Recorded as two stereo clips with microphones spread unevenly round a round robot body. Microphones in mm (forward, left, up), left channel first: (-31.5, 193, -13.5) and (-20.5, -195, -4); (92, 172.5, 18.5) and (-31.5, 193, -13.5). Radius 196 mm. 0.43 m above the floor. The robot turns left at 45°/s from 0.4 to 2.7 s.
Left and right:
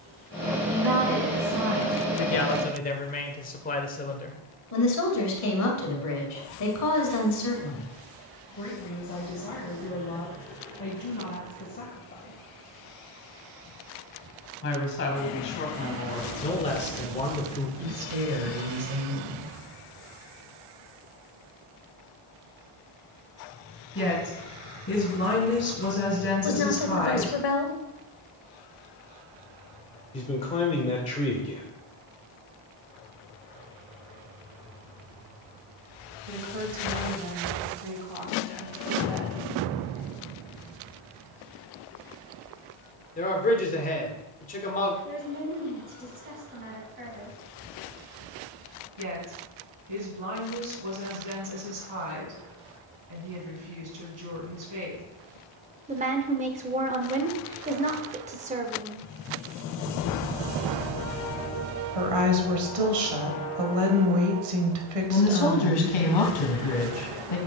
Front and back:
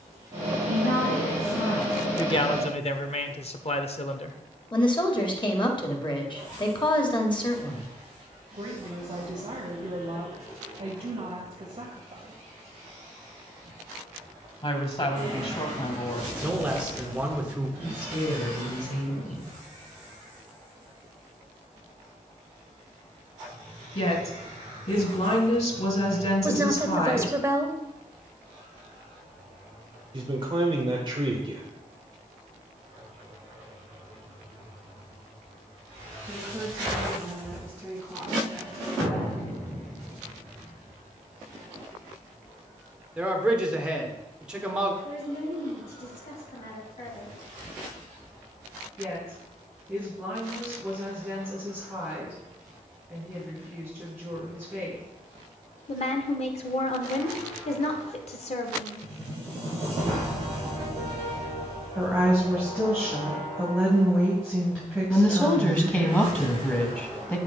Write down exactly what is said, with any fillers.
About it, sorry. Two gallons only then remained to supply the cylinder. When the soldiers came up to the bridge, they paused uncertainly. Greatly as I desire your love, I do not ask a sacrifice. My recital will be short, my lord. No less than one with whom each share in the same evening. Yet, his blindness was as dense as his hide. Was not that the vesper bell? He's been climbing that tree again. He heard something at three o'clock. There are bridges ahead. Check them out. There's no need to discuss the matter further. Yet, his blindness was as dense as his hide, and he had refused to abjure his faith. The man who makes war on women is not fit to serve me. Her eyes were still shut, a leaden weight seemed to fix. When the soldiers came up to the bridge, they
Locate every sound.
0.7 s a woman speaking: 35° right, 1.7 m; by 1.9 s 95° right, 1.7 m
2.2 s a man speaking: 55° left, 1.0 m; by 4.4 s 30° left, 1.0 m
4.7 s a woman speaking: 50° left, 2 m
8.5 s a woman speaking: 150° left, 2.5 m
14.6 s a woman speaking: 35° left, 3 m
16.4 s a man speaking: 140° left, 1.2 m
17.8 s a woman speaking: 65° right, 2 m
23.9 s a woman speaking: 30° left, 3.5 m
26.4 s a woman speaking: 110° left, 1.6 m
30.1 s a man speaking: 160° left, 1.2 m
36.3 s a woman speaking: 110° right, 2.5 m
43.2 s a man speaking: 130° left, 1.4 m
45.0 s a woman speaking: 20° right, 3.5 m
49.0 s a woman speaking: 105° right, 4.5 m
55.9 s a woman speaking: 25° right, 0.9 m
62.0 s a woman speaking: 105° right, 1.9 m
65.1 s a woman speaking: 70° left, 2 m